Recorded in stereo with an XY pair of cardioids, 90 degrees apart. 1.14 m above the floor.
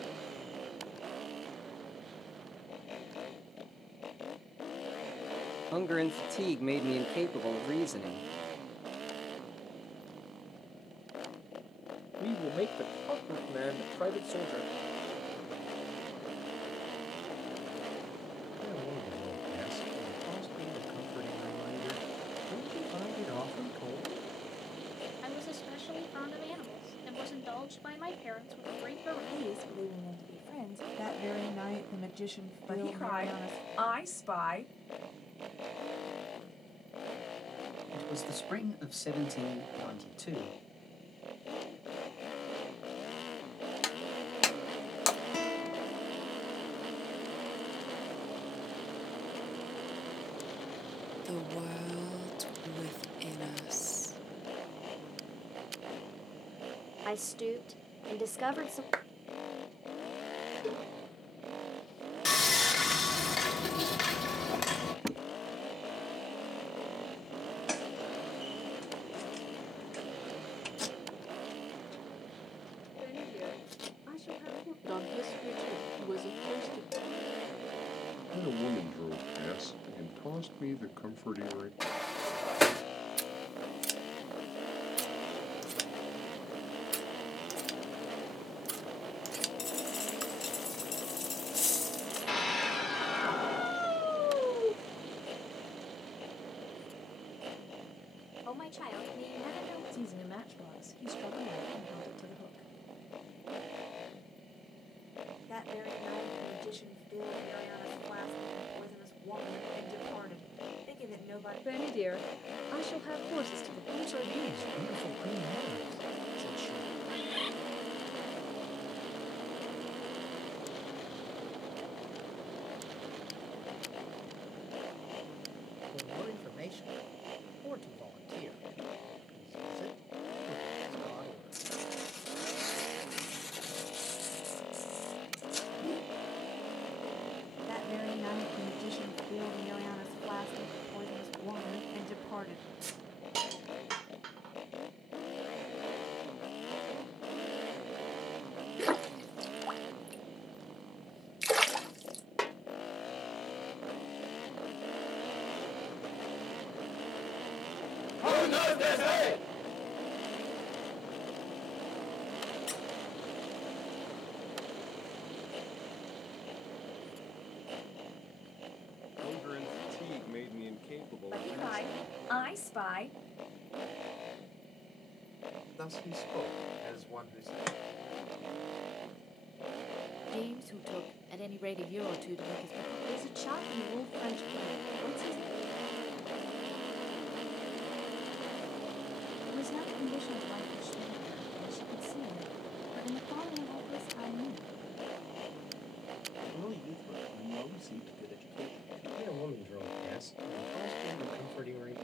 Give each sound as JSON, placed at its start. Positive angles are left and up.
{"t": 5.7, "sound": "a man speaking", "azimuth_deg": -5, "distance_m": 0.5}
{"t": 12.2, "sound": "a man speaking", "azimuth_deg": 35, "distance_m": 0.8}
{"t": 18.6, "sound": "a man speaking", "azimuth_deg": 10, "distance_m": 1.5}
{"t": 25.2, "sound": "a woman speaking", "azimuth_deg": 30, "distance_m": 1.3}
{"t": 29.3, "sound": "a woman speaking", "azimuth_deg": 45, "distance_m": 0.8}
{"t": 31.0, "sound": "a woman speaking", "azimuth_deg": 15, "distance_m": 1.6}
{"t": 32.7, "sound": "a woman speaking", "azimuth_deg": 40, "distance_m": 1.4}
{"t": 37.9, "sound": "a man speaking", "azimuth_deg": 40, "distance_m": 1.5}
{"t": 43.8, "sound": "breaking glass", "azimuth_deg": 65, "distance_m": 0.8}
{"t": 45.3, "sound": "a guitar", "azimuth_deg": 60, "distance_m": 1.1}
{"t": 51.2, "sound": "a woman speaking", "azimuth_deg": -5, "distance_m": 0.6}
{"t": 57.0, "sound": "a woman speaking", "azimuth_deg": -15, "distance_m": 0.7}
{"t": 58.9, "sound": "a clap", "azimuth_deg": -60, "distance_m": 0.7}
{"t": 60.6, "sound": "a cowbell", "azimuth_deg": 65, "distance_m": 1.7}
{"t": 62.2, "sound": "sawing", "azimuth_deg": 55, "distance_m": 1.3}
{"t": 65.0, "sound": "a crack", "azimuth_deg": 5, "distance_m": 1.3}
{"t": 70.8, "sound": "tape being pulled", "azimuth_deg": 65, "distance_m": 1.2}
{"t": 73.0, "sound": "a woman speaking", "azimuth_deg": 40, "distance_m": 1.1}
{"t": 74.8, "sound": "a woman speaking", "azimuth_deg": -30, "distance_m": 0.6}
{"t": 76.9, "sound": "dishes clattering", "azimuth_deg": 40, "distance_m": 1.4}
{"t": 78.3, "sound": "a man speaking", "azimuth_deg": 40, "distance_m": 0.8}
{"t": 81.8, "sound": "a sliding door", "azimuth_deg": 5, "distance_m": 0.6}
{"t": 83.2, "sound": "scissors", "azimuth_deg": -40, "distance_m": 0.6}
{"t": 89.6, "sound": "a dropped coin", "azimuth_deg": 55, "distance_m": 1.3}
{"t": 92.3, "sound": "a scream", "azimuth_deg": 50, "distance_m": 0.9}
{"t": 98.5, "sound": "a woman speaking", "azimuth_deg": 65, "distance_m": 1.4}
{"t": 99.9, "sound": "a woman speaking", "azimuth_deg": 60, "distance_m": 0.9}
{"t": 105.5, "sound": "a woman speaking", "azimuth_deg": 65, "distance_m": 1.5}
{"t": 111.7, "sound": "a woman speaking", "azimuth_deg": 30, "distance_m": 0.8}
{"t": 113.9, "sound": "a man speaking", "azimuth_deg": -25, "distance_m": 0.7}
{"t": 117.1, "sound": "a bird", "azimuth_deg": 25, "distance_m": 1.1}
{"t": 125.9, "sound": "a man speaking", "azimuth_deg": -25, "distance_m": 0.8}
{"t": 131.5, "sound": "tearing paper", "azimuth_deg": 40, "distance_m": 1.0}
{"t": 135.8, "sound": "a whoosh", "azimuth_deg": 10, "distance_m": 1.3}
{"t": 137.7, "sound": "a woman speaking", "azimuth_deg": 10, "distance_m": 1.5}
{"t": 142.8, "sound": "a hiss", "azimuth_deg": -70, "distance_m": 0.6}
{"t": 148.8, "sound": "a splash", "azimuth_deg": -5, "distance_m": 0.8}
{"t": 152.4, "sound": "a snare drum", "azimuth_deg": 10, "distance_m": 1.1}
{"t": 158.2, "sound": "a shout", "azimuth_deg": 65, "distance_m": 0.6}
{"t": 162.7, "sound": "a squeak", "azimuth_deg": 65, "distance_m": 0.6}
{"t": 169.2, "sound": "a man speaking", "azimuth_deg": 45, "distance_m": 0.6}
{"t": 171.3, "sound": "a woman speaking", "azimuth_deg": 65, "distance_m": 1.6}
{"t": 175.8, "sound": "a man speaking", "azimuth_deg": 30, "distance_m": 1.4}
{"t": 177.7, "sound": "chopping", "azimuth_deg": -25, "distance_m": 0.8}
{"t": 180.3, "sound": "a woman speaking", "azimuth_deg": 10, "distance_m": 0.6}
{"t": 183.1, "sound": "a woman speaking", "azimuth_deg": 60, "distance_m": 1.2}
{"t": 189.5, "sound": "a woman speaking", "azimuth_deg": 65, "distance_m": 1.7}
{"t": 196.4, "sound": "a man speaking", "azimuth_deg": 30, "distance_m": 0.9}
{"t": 199.2, "sound": "a man speaking", "azimuth_deg": 55, "distance_m": 1.5}